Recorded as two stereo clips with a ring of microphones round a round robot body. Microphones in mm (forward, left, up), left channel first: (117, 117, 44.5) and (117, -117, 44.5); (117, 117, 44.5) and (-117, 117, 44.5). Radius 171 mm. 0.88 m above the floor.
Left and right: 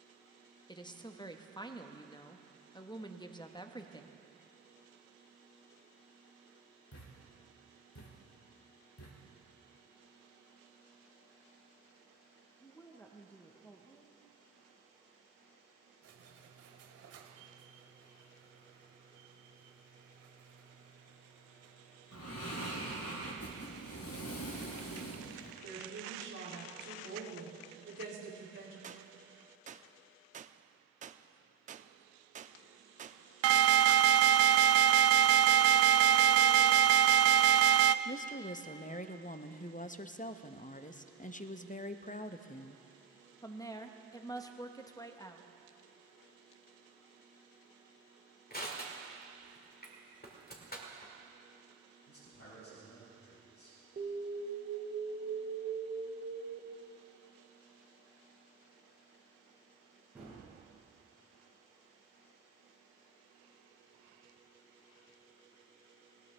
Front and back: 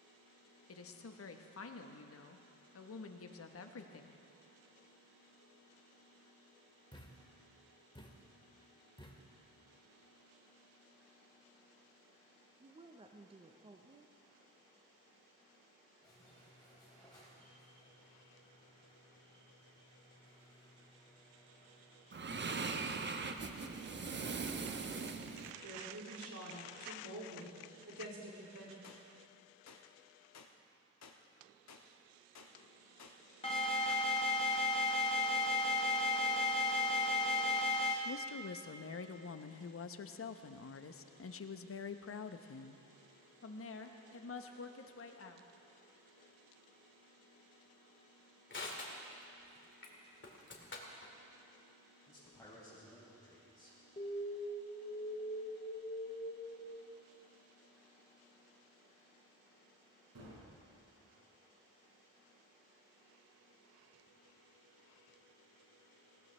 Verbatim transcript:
It is still very final, you know. A woman gives up everything. You will let me do it, won't you? Mister Whistler married a woman who was herself an artist, and she was very proud of him. From there, it must work its way out. This papyrus is another trees.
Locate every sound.
0.7 s a woman speaking: 20° left, 1.1 m
6.9 s a thud: 70° left, 1.5 m
12.6 s a woman speaking: 160° left, 0.8 m
16.0 s a squeak: 80° right, 1.4 m
22.1 s breathing: 135° left, 0.9 m
25.6 s a woman speaking: 140° right, 2.5 m
28.8 s a gunshot: 30° right, 0.6 m
33.4 s an alarm: 75° right, 0.5 m
38.0 s a woman speaking: 30° left, 0.8 m
43.4 s a woman speaking: 15° left, 1.1 m
48.5 s crushing: 40° left, 2 m
52.1 s a man speaking: 75° left, 5 m
54.0 s an alarm: 50° right, 1.3 m
60.1 s a gunshot: 175° right, 5.5 m